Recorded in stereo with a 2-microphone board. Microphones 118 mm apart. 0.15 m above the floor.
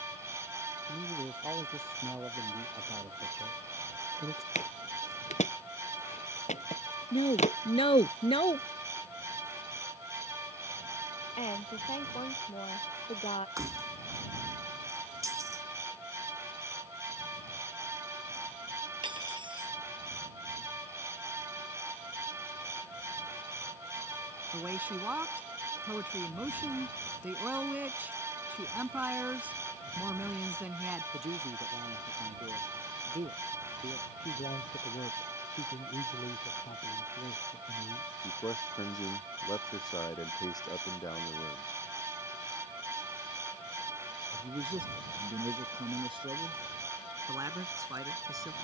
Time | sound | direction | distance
0.9 | a man speaking | 20° right (ahead or behind) | ?
4.5 | footsteps | 85° left | ?
7.1 | a woman speaking | 50° left (ahead or behind) | ?
11.4 | a woman speaking | 60° left (ahead or behind) | ?
13.6 | keys jangling | 30° right (ahead or behind) | ?
19.0 | cutlery clinking | 45° right (ahead or behind) | ?
24.5 | a woman speaking | 15° right (ahead or behind) | ?
31.1 | a man speaking | 70° right (ahead or behind) | ?
34.2 | a man speaking | 85° left | ?
38.2 | a man speaking | 35° left (ahead or behind) | ?
44.3 | a man speaking | 45° right (ahead or behind) | ?
47.3 | a man speaking | 30° right (ahead or behind) | ?